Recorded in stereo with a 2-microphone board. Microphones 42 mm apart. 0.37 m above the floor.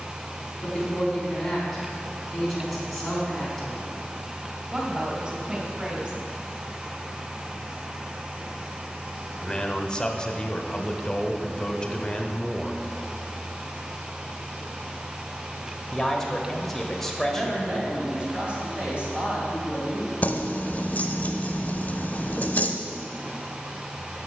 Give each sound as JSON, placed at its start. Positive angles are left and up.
{"t": 0.6, "sound": "a woman speaking", "side_deg": 5, "distance_m": 3.5}
{"t": 4.7, "sound": "a woman speaking", "side_deg": -25, "distance_m": 2.5}
{"t": 9.4, "sound": "a man speaking", "side_deg": 20, "distance_m": 0.9}
{"t": 15.9, "sound": "a man speaking", "side_deg": 10, "distance_m": 1.2}
{"t": 17.2, "sound": "a man speaking", "side_deg": -30, "distance_m": 3.0}
{"t": 20.2, "sound": "keys jangling", "side_deg": 40, "distance_m": 0.8}